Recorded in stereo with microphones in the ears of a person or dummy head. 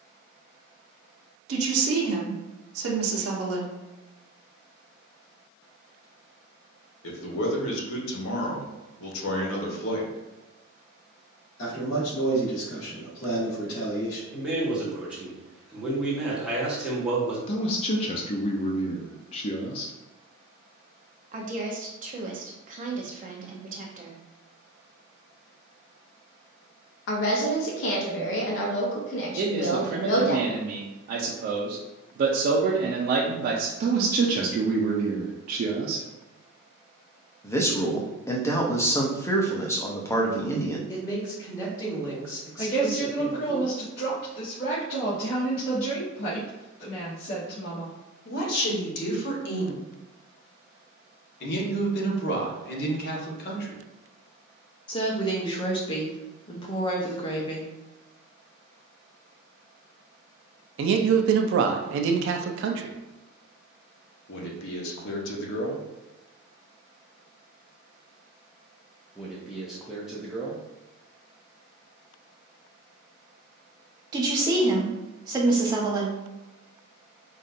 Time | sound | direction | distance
1.5 | a woman speaking | 80° right | 1.1 m
7.0 | a man speaking | 75° left (ahead or behind) | 1.2 m
11.6 | a man speaking | 55° left (ahead or behind) | 1.8 m
14.3 | a man speaking | 5° right (ahead or behind) | 1.3 m
17.5 | a man speaking | 40° left (ahead or behind) | 0.5 m
21.3 | a woman speaking | 40° right (ahead or behind) | 0.8 m
27.1 | a woman speaking | 60° left (ahead or behind) | 0.8 m
29.4 | a man speaking | 55° right (ahead or behind) | 0.7 m
33.8 | a man speaking | 55° right (ahead or behind) | 0.7 m
37.4 | a man speaking | 15° left (ahead or behind) | 0.6 m
40.9 | a man speaking | 25° left (ahead or behind) | 1.6 m
42.6 | a woman speaking | 55° left (ahead or behind) | 1.7 m
48.2 | a woman speaking | 55° left (ahead or behind) | 1.0 m
51.4 | a man speaking | 65° left (ahead or behind) | 1.4 m
54.9 | a woman speaking | 25° left (ahead or behind) | 0.7 m
60.8 | a man speaking | 65° right (ahead or behind) | 0.5 m
64.3 | a man speaking | 60° left (ahead or behind) | 0.9 m
69.2 | a man speaking | 5° right (ahead or behind) | 0.6 m
74.1 | a woman speaking | 20° right (ahead or behind) | 1.1 m